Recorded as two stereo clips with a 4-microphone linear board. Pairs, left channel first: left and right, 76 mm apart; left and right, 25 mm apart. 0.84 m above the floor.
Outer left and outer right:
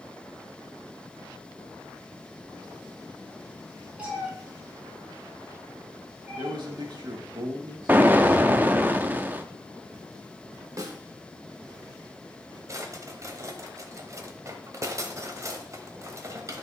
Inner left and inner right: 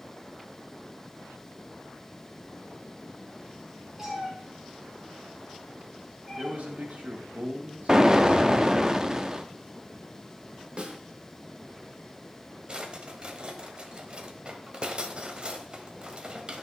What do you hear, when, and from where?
4.0 s a cat meowing: 20° right (ahead or behind), 4 m
6.4 s a man speaking: 70° right (ahead or behind), 1.8 m
7.9 s an explosion: 25° right (ahead or behind), 0.6 m
10.8 s a snare drum: 45° right (ahead or behind), 1.2 m
12.7 s a drawer: 40° right (ahead or behind), 1.0 m